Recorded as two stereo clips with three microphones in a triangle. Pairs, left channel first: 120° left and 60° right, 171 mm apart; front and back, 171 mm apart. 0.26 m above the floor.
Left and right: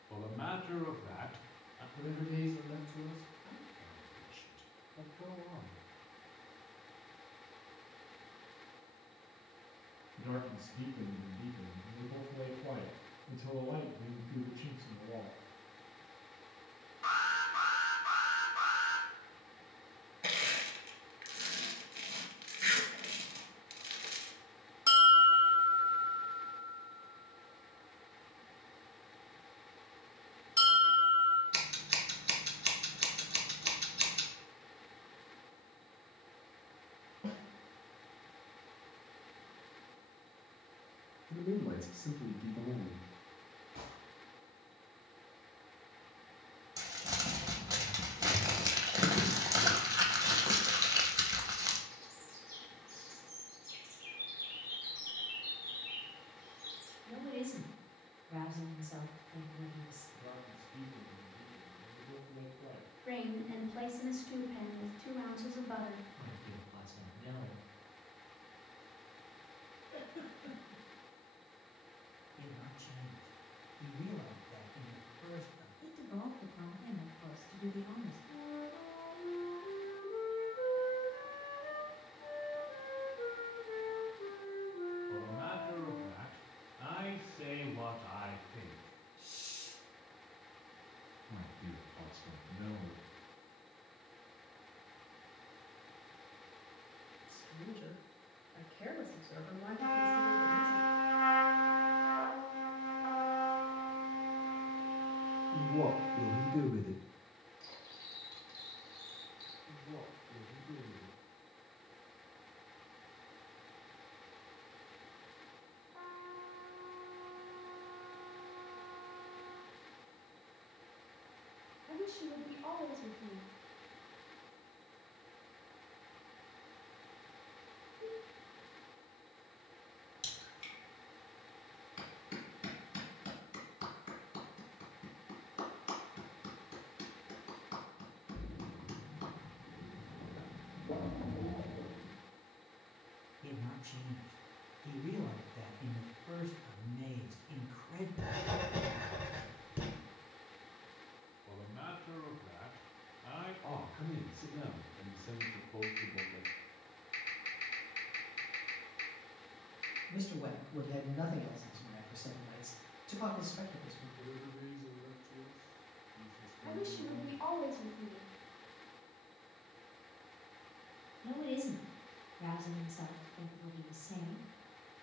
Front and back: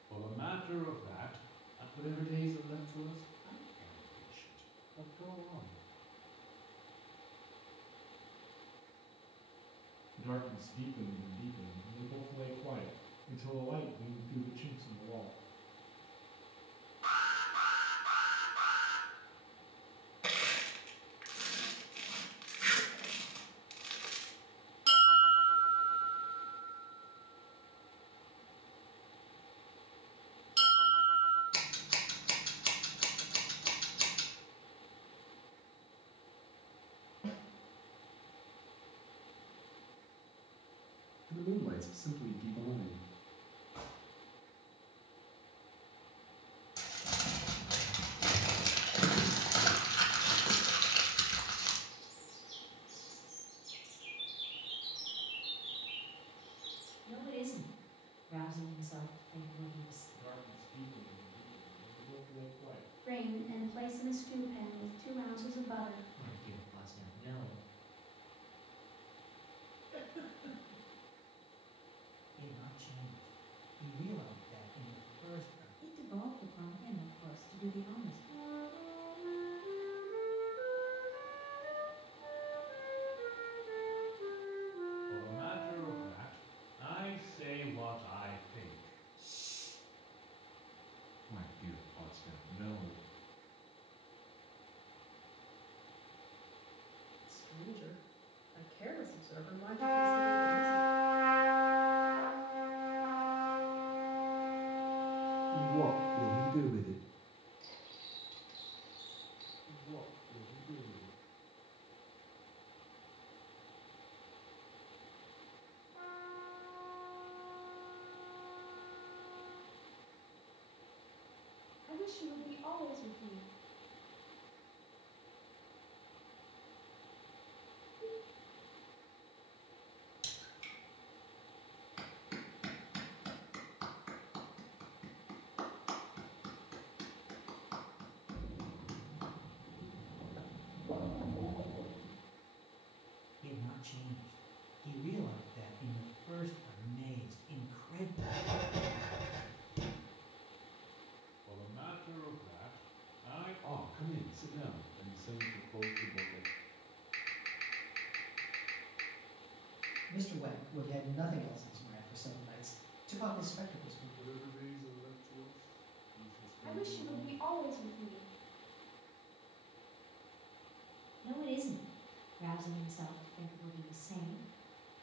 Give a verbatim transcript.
For the matter of that, whatever days are left to us, I'm kind of patient. But go on. The darkness deepened and deepened, and they both lay quiet, until a light gleamed through the chinks in the wall. The moonlight's simply divine. No, it isn't. Rousing himself to think of what he was... The darkness deepened and deepened, and they both lay quiet. Drain and place in a stew pan with two ounces of butter. I feel like Start Nelly. You're not changed. You realized that in the first place. It devolved upon him, of course, to do the honors. For the matter of that, I say what I think. Shh. My dear Potsdam, no. Stranger, a careless observer might have considered it easy. What will he do with it? What will he do with it? I wish you would be always with me. He had not changed. He realized that in the first amazed, incredulous... For the matter of that, I... Ah, come in, sit down, and send to close the book at... Mister Webb, who had had nothing else on his mind for several nights, took off his spectacles for... Whatever days are left to us, we shall spend... I wish you would be always with me. No, it isn't. Rousing himself to think of what he was saying.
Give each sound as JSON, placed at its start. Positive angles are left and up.
{"t": 0.1, "sound": "a man speaking", "azimuth_deg": -155, "distance_m": 1.0}
{"t": 1.9, "sound": "a man speaking", "azimuth_deg": 140, "distance_m": 1.8}
{"t": 3.4, "sound": "a man speaking", "azimuth_deg": -145, "distance_m": 1.1}
{"t": 10.2, "sound": "a man speaking", "azimuth_deg": -105, "distance_m": 1.8}
{"t": 17.0, "sound": "an alarm", "azimuth_deg": 165, "distance_m": 1.0}
{"t": 20.2, "sound": "crushing", "azimuth_deg": -85, "distance_m": 0.6}
{"t": 24.9, "sound": "a bell", "azimuth_deg": -130, "distance_m": 0.6}
{"t": 31.5, "sound": "scissors", "azimuth_deg": -55, "distance_m": 0.5}
{"t": 37.2, "sound": "a snare drum", "azimuth_deg": -35, "distance_m": 0.9}
{"t": 41.3, "sound": "a man speaking", "azimuth_deg": 100, "distance_m": 1.1}
{"t": 43.8, "sound": "a gunshot", "azimuth_deg": -75, "distance_m": 0.9}
{"t": 46.8, "sound": "crumpling", "azimuth_deg": -25, "distance_m": 0.5}
{"t": 51.9, "sound": "a bird", "azimuth_deg": -90, "distance_m": 1.4}
{"t": 57.1, "sound": "a woman speaking", "azimuth_deg": -115, "distance_m": 1.3}
{"t": 60.1, "sound": "a man speaking", "azimuth_deg": -45, "distance_m": 2.0}
{"t": 63.0, "sound": "a woman speaking", "azimuth_deg": -140, "distance_m": 1.2}
{"t": 66.2, "sound": "a man speaking", "azimuth_deg": -25, "distance_m": 2.0}
{"t": 69.9, "sound": "a giggle", "azimuth_deg": 145, "distance_m": 1.4}
{"t": 72.4, "sound": "a man speaking", "azimuth_deg": 170, "distance_m": 1.0}
{"t": 75.8, "sound": "a woman speaking", "azimuth_deg": 130, "distance_m": 1.4}
{"t": 78.3, "sound": "a flute", "azimuth_deg": 160, "distance_m": 1.1}
{"t": 85.1, "sound": "a man speaking", "azimuth_deg": 0, "distance_m": 1.7}
{"t": 89.2, "sound": "a hiss", "azimuth_deg": 110, "distance_m": 0.9}
{"t": 91.3, "sound": "a man speaking", "azimuth_deg": -55, "distance_m": 1.5}
{"t": 97.3, "sound": "a woman speaking", "azimuth_deg": 55, "distance_m": 1.0}
{"t": 99.8, "sound": "a trumpet", "azimuth_deg": 135, "distance_m": 0.7}
{"t": 105.5, "sound": "a man speaking", "azimuth_deg": -40, "distance_m": 1.0}
{"t": 107.6, "sound": "cutlery clinking", "azimuth_deg": 180, "distance_m": 0.9}
{"t": 109.7, "sound": "a man speaking", "azimuth_deg": -40, "distance_m": 1.1}
{"t": 115.9, "sound": "a trumpet", "azimuth_deg": 15, "distance_m": 0.7}
{"t": 121.9, "sound": "a woman speaking", "azimuth_deg": -25, "distance_m": 1.1}
{"t": 128.0, "sound": "a cowbell", "azimuth_deg": 85, "distance_m": 1.1}
{"t": 130.2, "sound": "a crack", "azimuth_deg": 120, "distance_m": 1.3}
{"t": 132.0, "sound": "a clap", "azimuth_deg": 95, "distance_m": 1.7}
{"t": 138.3, "sound": "a splash", "azimuth_deg": 105, "distance_m": 0.9}
{"t": 143.4, "sound": "a man speaking", "azimuth_deg": 5, "distance_m": 1.2}
{"t": 148.2, "sound": "writing", "azimuth_deg": -135, "distance_m": 0.9}
{"t": 151.5, "sound": "a man speaking", "azimuth_deg": -155, "distance_m": 1.1}
{"t": 153.6, "sound": "a man speaking", "azimuth_deg": -175, "distance_m": 1.1}
{"t": 155.4, "sound": "typing on a keyboard", "azimuth_deg": 90, "distance_m": 1.6}
{"t": 160.1, "sound": "a man speaking", "azimuth_deg": 150, "distance_m": 1.5}
{"t": 164.2, "sound": "a man speaking", "azimuth_deg": -45, "distance_m": 0.9}
{"t": 166.6, "sound": "a woman speaking", "azimuth_deg": 60, "distance_m": 1.5}
{"t": 171.2, "sound": "a woman speaking", "azimuth_deg": 145, "distance_m": 1.5}